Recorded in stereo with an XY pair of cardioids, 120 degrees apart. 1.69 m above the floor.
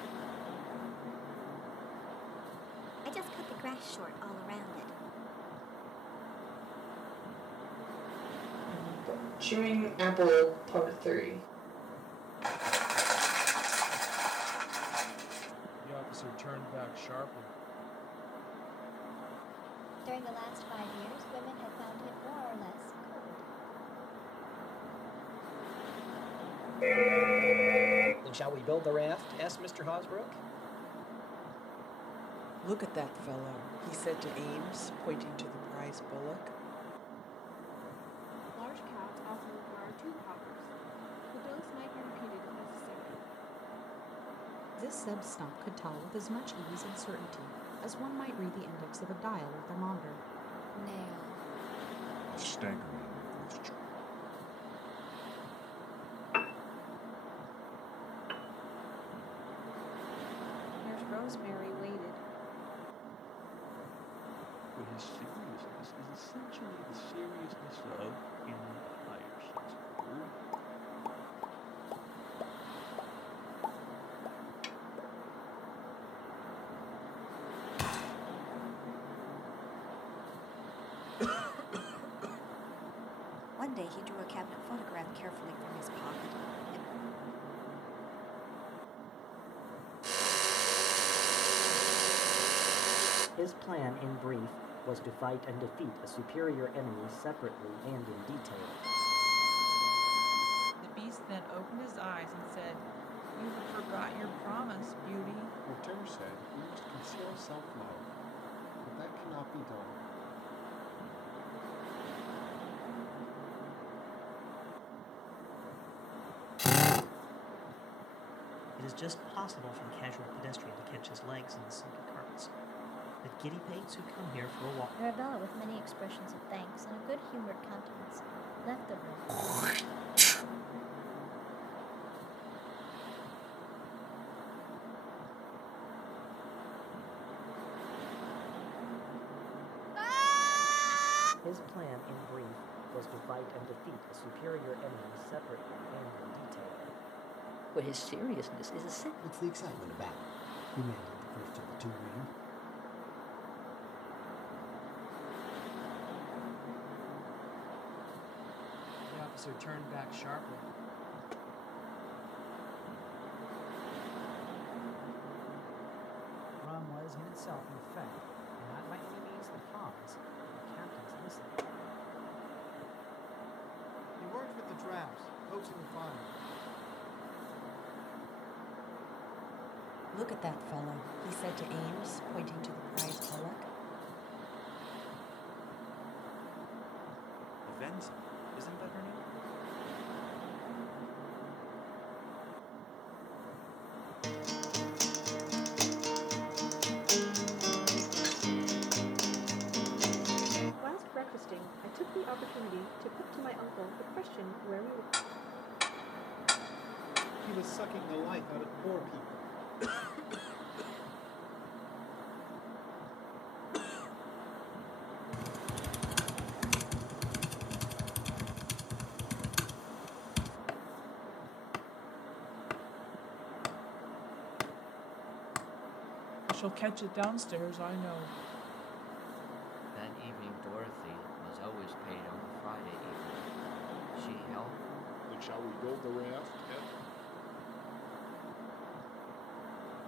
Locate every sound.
3.0 s a woman speaking: 10° left, 0.6 m
8.7 s chewing: 40° right, 0.6 m
12.4 s crushing: 10° right, 0.7 m
15.8 s a woman speaking: 15° left, 0.8 m
20.1 s a woman speaking: 30° left, 0.9 m
26.8 s an alarm: 25° left, 0.9 m
28.2 s a man speaking: 30° left, 0.8 m
32.6 s a woman speaking: 5° right, 0.6 m
38.5 s a woman speaking: 50° left, 0.7 m
44.8 s a woman speaking: 25° right, 0.5 m
50.7 s a woman speaking: 20° right, 0.5 m
52.3 s a man speaking: 40° right, 0.7 m
56.3 s a piano: 50° left, 0.6 m
58.3 s a piano: 40° right, 0.5 m
60.8 s a woman speaking: 50° left, 0.8 m
64.8 s a man speaking: 5° left, 0.7 m
69.6 s a pop: 55° left, 0.6 m
74.6 s a snare drum: 50° left, 0.7 m
77.8 s a gunshot: 35° left, 0.9 m
81.2 s a cough: 20° right, 0.6 m
83.6 s a woman speaking: straight ahead, 0.8 m
90.0 s a drill: 70° right, 0.6 m
93.4 s a man speaking: 50° left, 0.7 m
98.8 s a violin: 5° left, 0.7 m
100.8 s a woman speaking: 50° right, 0.6 m
105.7 s a man speaking: 60° left, 0.8 m
116.6 s a drill: 25° left, 0.9 m
118.8 s a man speaking: 10° left, 0.9 m
125.0 s a woman speaking: 35° right, 0.6 m
129.3 s throat clearing: 40° right, 0.6 m
140.0 s a shout: 35° right, 0.5 m
141.4 s a man speaking: 65° right, 0.6 m
147.8 s a man speaking: 5° right, 0.6 m
149.2 s a man speaking: 15° left, 0.8 m
159.1 s a woman speaking: 40° left, 0.9 m
161.3 s tapping: 20° left, 0.5 m
166.6 s a man speaking: 35° left, 0.9 m
171.6 s tapping: 5° right, 0.6 m
174.2 s a man speaking: 15° left, 0.9 m
180.1 s a woman speaking: 20° left, 0.9 m
183.0 s a clunk: 70° left, 0.6 m
187.7 s a man speaking: 60° left, 0.5 m
194.2 s a guitar: 15° right, 0.5 m
200.8 s a woman speaking: 65° right, 0.5 m
205.1 s ticking: 10° left, 0.7 m
207.5 s a man speaking: 65° left, 0.6 m
209.8 s a cough: 30° left, 0.6 m
215.3 s typing on a keyboard: 20° left, 1.0 m
220.7 s chopping: 45° left, 0.8 m
226.5 s a woman speaking: 60° right, 0.7 m
229.9 s a man speaking: 20° left, 0.9 m
235.3 s a man speaking: 45° left, 0.6 m